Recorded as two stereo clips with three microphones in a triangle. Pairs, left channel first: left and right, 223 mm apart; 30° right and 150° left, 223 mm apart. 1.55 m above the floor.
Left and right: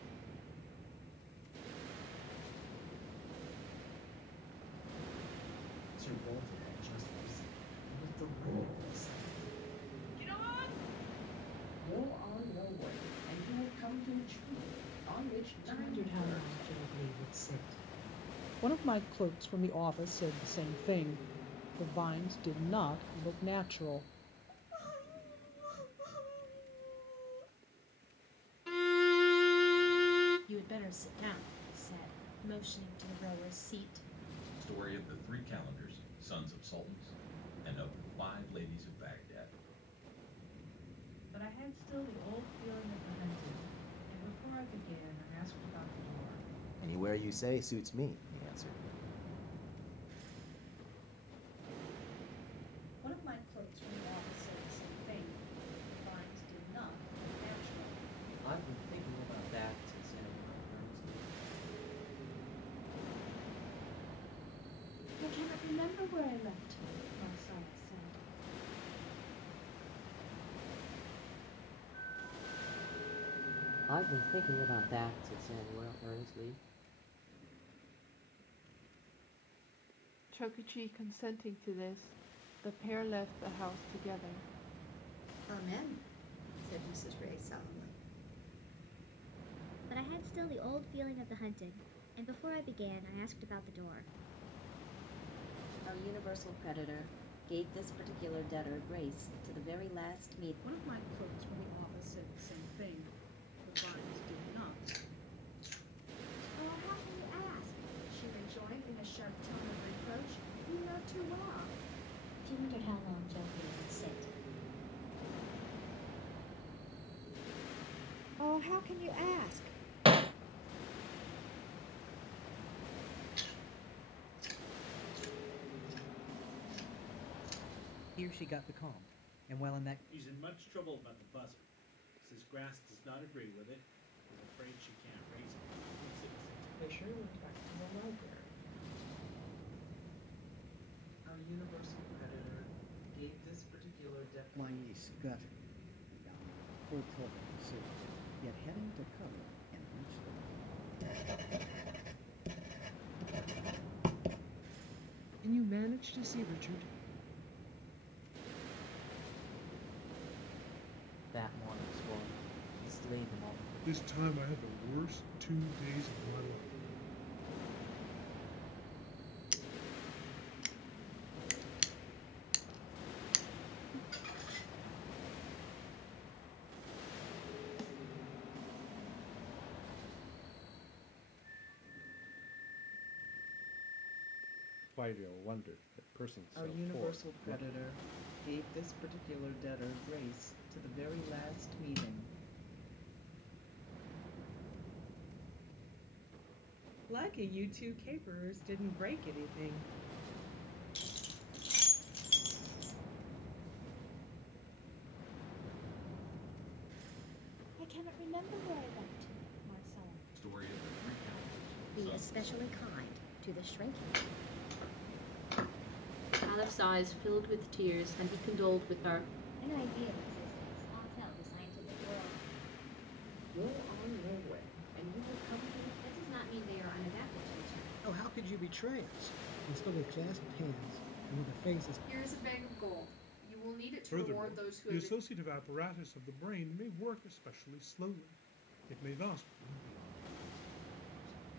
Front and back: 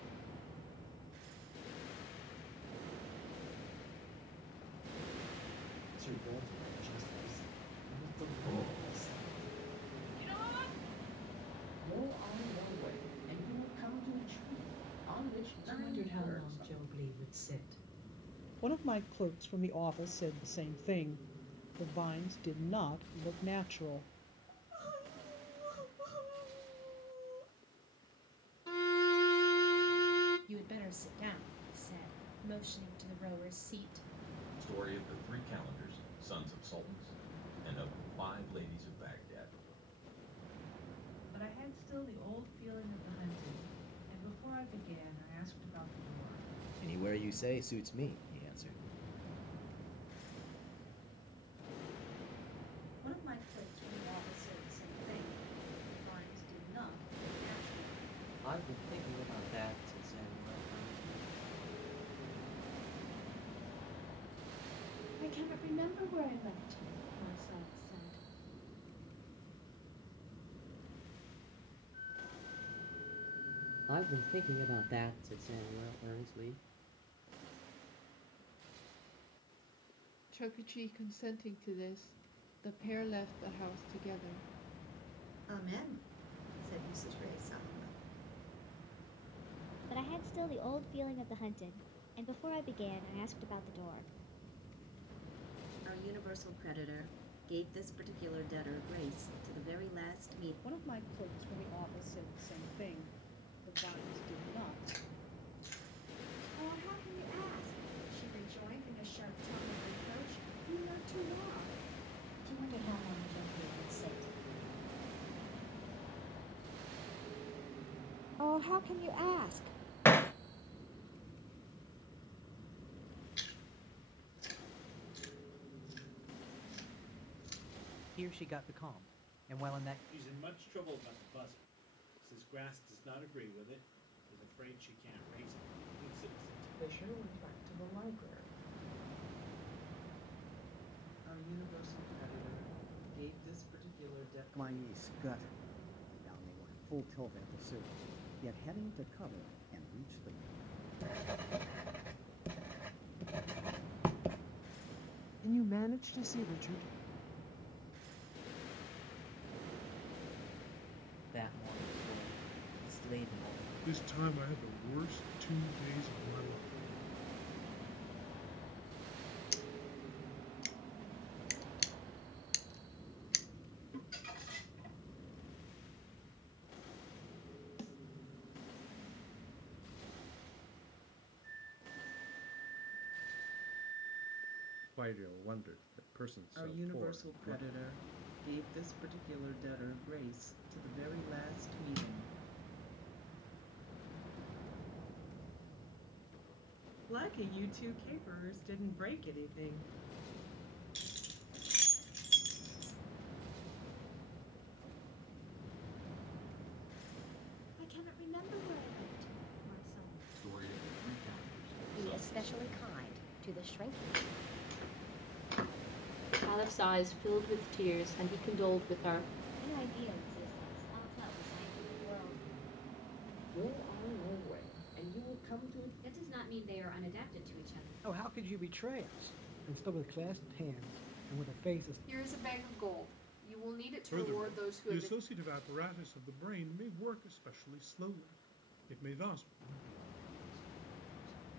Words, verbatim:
Get on! Go on one way, and you will come to a tree on which nine I wondered how long Joe would sit. One of my clerks from the office said the same thing. The vines did not look natural. You had better sit down, he said, motioning to the rower's seat. Story of the Three Calendars, Sons of Sultans, and of the Five Ladies of Baghdad. But I had still the old feeling of the hunted, and before I began, I asked about the door. Anywhere you say suits me, he answered. One of my clerks from the office said the same thing. The vines did not look natural. I've been thinking about that, said Samuel earnestly. I cannot remember where I left him, Marcella said. I've been thinking about that, said Samuel earnestly. Chokichi consenting to this, the pair left the house together. Amen, said Missus Ray solemnly. But I had still the old feeling of the hunted, and before I began, I asked about the door. Our universal creditor gave this particular debtor grace to the very last meet. One of my clerks from the office said the same thing. The vines did not. Oh, how can you ask? She rejoined in a sharp tone of reproach. You know too well. She wondered how long Joe would sit. Oh, how can you ask? Here she got becalmed, and while in that... She's in much trouble about the buzzard. Says Grass does not agree with it. Is afraid she can't raise it. Thinks it isn't. Fisher went back to the library. Our universal creditor gave this particular debt... My niece, Gut, down there with full tilt at the soup, yet heading to cover and reach the... Can you manage to see Richard? That morning storm, he slayed them all the cookies. This time I had the worst two days of my life. Quaidriel wondered that persons so Our universal poor, creditor gave this particular debtor grace to the very last meeting. Lucky you two caperers didn't break anything. I cannot remember where I left him, Marcella. Story of the Three Calendars. Be especially kind to the shrinking. Calip's eyes filled with tears, and he condoled with her. An ideal existence, I'll tell the scientific world. Go on your way, and you will come to it. That does not mean they are unadapted to each other. Oh, how could you betray us? And still with clasped hands, and with a face as... Here is a bag of gold. You will need it to Furthermore, reward those who... The associative apparatus of the brain may work especially slowly. It may thus be beyond the place of words.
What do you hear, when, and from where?
6.0 s a man speaking: 95° left, 4 m
8.4 s an explosion: 90° right, 1.6 m
10.2 s a shout: 85° left, 4 m
11.8 s a man speaking: 125° left, 3 m
15.7 s a woman speaking: 110° left, 3.5 m
18.6 s a woman speaking: 25° left, 0.6 m
24.5 s crying: 85° left, 5 m
28.7 s a violin: straight ahead, 1.2 m
30.5 s a woman speaking: 105° left, 1.9 m
34.6 s a man speaking: 80° left, 5 m
41.3 s a woman speaking: 115° left, 5 m
46.8 s a man speaking: 15° left, 0.9 m
53.0 s a woman speaking: 125° left, 3.5 m
58.4 s a man speaking: 60° left, 3 m
65.2 s a woman speaking: 100° left, 3.5 m
71.9 s a flute: 15° left, 0.8 m
73.9 s a man speaking: 165° right, 0.7 m
80.3 s a woman speaking: 10° left, 1.0 m
85.5 s a woman speaking: 125° left, 2 m
89.9 s a woman speaking: 85° right, 0.5 m
95.8 s a woman speaking: 155° left, 0.9 m
100.6 s a woman speaking: 85° right, 1.0 m
103.8 s chewing: 50° left, 2 m
106.6 s a woman speaking: 100° left, 3.5 m
112.5 s a woman speaking: 30° left, 3 m
118.4 s a woman speaking: 140° right, 0.6 m
120.0 s hammering: 95° right, 0.6 m
123.4 s chewing: 55° right, 2.5 m
128.2 s a man speaking: 65° left, 0.6 m
130.1 s a man speaking: 100° left, 4 m
136.8 s a woman speaking: 45° left, 3 m
141.2 s a woman speaking: 90° left, 5 m
144.5 s a man speaking: 130° right, 0.6 m
150.5 s writing: 130° right, 1.0 m
155.4 s a woman speaking: 105° right, 0.5 m
161.3 s a man speaking: 20° left, 1.5 m
163.7 s a man speaking: 50° right, 0.7 m
169.5 s scissors: 5° right, 0.6 m
173.9 s crumpling: 105° left, 4.5 m
177.8 s a snare drum: straight ahead, 1.1 m
181.4 s a flute: 135° left, 1.6 m
185.0 s a man speaking: 140° left, 0.6 m
186.6 s a woman speaking: 135° left, 0.9 m
192.0 s tapping: 135° left, 2.5 m
197.1 s a woman speaking: 40° right, 1.5 m
200.9 s keys jangling: 150° left, 1.5 m
207.8 s a woman speaking: 30° right, 1.5 m
210.3 s a man speaking: 80° left, 5 m
212.0 s a woman speaking: 55° left, 0.6 m
214.1 s chopping: 130° left, 2.5 m
216.3 s a woman speaking: 90° right, 1.3 m
219.6 s a woman speaking: 30° left, 2.5 m
223.5 s a man speaking: 65° right, 2 m
226.0 s a woman speaking: 110° left, 3.5 m
228.0 s a man speaking: 70° left, 0.8 m
232.1 s a woman speaking: 65° left, 3.5 m
234.1 s a man speaking: 125° left, 0.8 m
239.6 s a man speaking: 110° left, 4.5 m